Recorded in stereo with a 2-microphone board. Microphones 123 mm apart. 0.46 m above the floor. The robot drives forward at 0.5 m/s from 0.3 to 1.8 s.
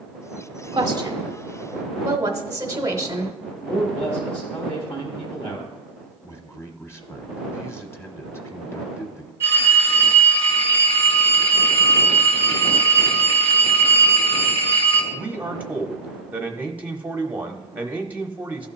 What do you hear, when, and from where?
0.7 s a woman speaking: 40° right (ahead or behind), 1.0 m; by 3.4 s 30° right (ahead or behind), 1.2 m
3.6 s a man speaking: 55° left (ahead or behind), 2.5 m
6.2 s a man speaking: 25° left (ahead or behind), 0.9 m
9.4 s a phone ringing: 55° left (ahead or behind), 2.5 m
15.1 s a man speaking: 15° right (ahead or behind), 0.8 m